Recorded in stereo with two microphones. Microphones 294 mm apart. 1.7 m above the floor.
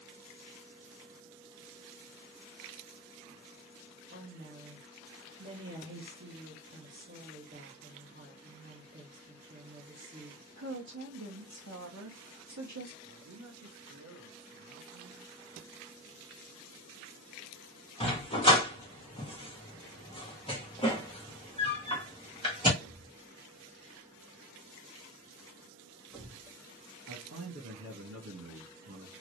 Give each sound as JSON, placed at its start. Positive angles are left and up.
{"t": 4.1, "sound": "a woman speaking", "side_deg": -40, "distance_m": 1.3}
{"t": 10.6, "sound": "a woman speaking", "side_deg": -70, "distance_m": 1.1}
{"t": 13.0, "sound": "a man speaking", "side_deg": -70, "distance_m": 0.8}
{"t": 18.0, "sound": "a dog barking", "side_deg": 20, "distance_m": 1.1}
{"t": 22.8, "sound": "a thud", "side_deg": -5, "distance_m": 1.5}
{"t": 27.1, "sound": "a man speaking", "side_deg": -60, "distance_m": 0.9}